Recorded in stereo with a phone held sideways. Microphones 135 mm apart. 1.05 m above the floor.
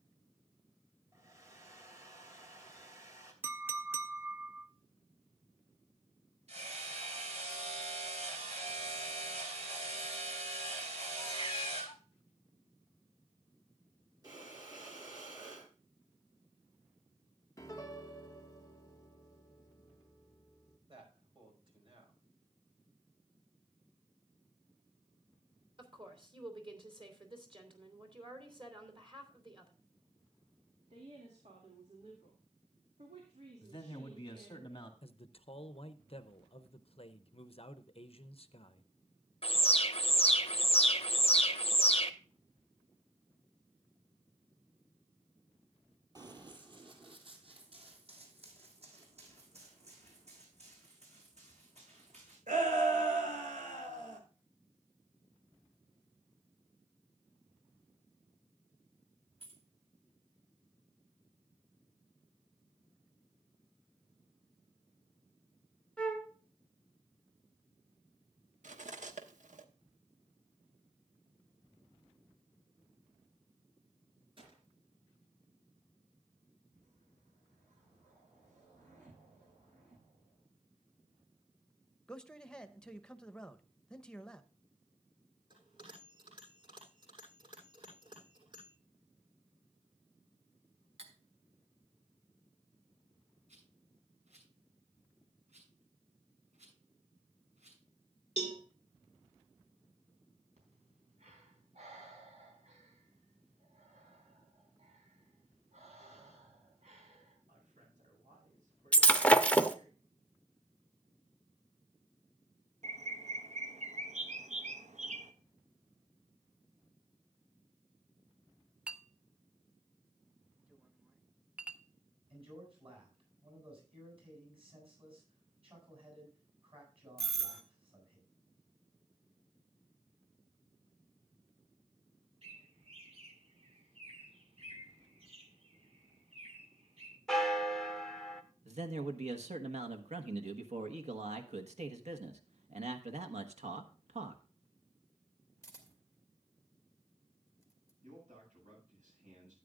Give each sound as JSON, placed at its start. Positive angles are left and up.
{"t": 1.1, "sound": "a hair dryer", "side_deg": -25, "distance_m": 2.5}
{"t": 3.4, "sound": "a clink", "side_deg": -15, "distance_m": 0.8}
{"t": 6.5, "sound": "hammering", "side_deg": -60, "distance_m": 3.5}
{"t": 11.2, "sound": "a cat meowing", "side_deg": 50, "distance_m": 1.5}
{"t": 14.2, "sound": "breathing", "side_deg": -30, "distance_m": 5.0}
{"t": 17.6, "sound": "a piano", "side_deg": 30, "distance_m": 1.0}
{"t": 20.9, "sound": "a man speaking", "side_deg": -45, "distance_m": 5.0}
{"t": 25.8, "sound": "a woman speaking", "side_deg": -45, "distance_m": 3.0}
{"t": 30.9, "sound": "a woman speaking", "side_deg": -65, "distance_m": 2.5}
{"t": 33.6, "sound": "a man speaking", "side_deg": 40, "distance_m": 2.5}
{"t": 35.0, "sound": "a man speaking", "side_deg": 50, "distance_m": 0.6}
{"t": 39.4, "sound": "an alarm", "side_deg": 50, "distance_m": 0.7}
{"t": 46.1, "sound": "running footsteps", "side_deg": -35, "distance_m": 1.7}
{"t": 52.5, "sound": "a shout", "side_deg": -80, "distance_m": 5.0}
{"t": 59.4, "sound": "keys jangling", "side_deg": -50, "distance_m": 1.9}
{"t": 66.0, "sound": "a flute", "side_deg": 10, "distance_m": 0.9}
{"t": 68.6, "sound": "cutlery clinking", "side_deg": -75, "distance_m": 1.0}
{"t": 74.4, "sound": "a gunshot", "side_deg": -40, "distance_m": 4.0}
{"t": 76.7, "sound": "a whoosh", "side_deg": -80, "distance_m": 8.0}
{"t": 82.1, "sound": "a man speaking", "side_deg": 5, "distance_m": 0.8}
{"t": 85.5, "sound": "a bell", "side_deg": -40, "distance_m": 8.5}
{"t": 91.0, "sound": "cutlery clinking", "side_deg": -60, "distance_m": 1.5}
{"t": 93.5, "sound": "a rattle", "side_deg": -60, "distance_m": 7.0}
{"t": 98.4, "sound": "a cowbell", "side_deg": -65, "distance_m": 1.9}
{"t": 100.6, "sound": "breathing", "side_deg": -60, "distance_m": 4.0}
{"t": 107.5, "sound": "a man speaking", "side_deg": -75, "distance_m": 8.5}
{"t": 108.9, "sound": "breaking glass", "side_deg": 10, "distance_m": 0.7}
{"t": 112.8, "sound": "a bird", "side_deg": -65, "distance_m": 1.0}
{"t": 118.9, "sound": "a clink", "side_deg": -5, "distance_m": 0.6}
{"t": 122.3, "sound": "a man speaking", "side_deg": -50, "distance_m": 8.0}
{"t": 127.2, "sound": "a doorbell", "side_deg": 5, "distance_m": 1.3}
{"t": 132.4, "sound": "a bird", "side_deg": -55, "distance_m": 2.5}
{"t": 137.3, "sound": "a bell", "side_deg": 5, "distance_m": 1.2}
{"t": 138.7, "sound": "a man speaking", "side_deg": -60, "distance_m": 1.2}
{"t": 145.6, "sound": "a camera shutter", "side_deg": 25, "distance_m": 2.0}
{"t": 148.0, "sound": "a man speaking", "side_deg": -75, "distance_m": 8.5}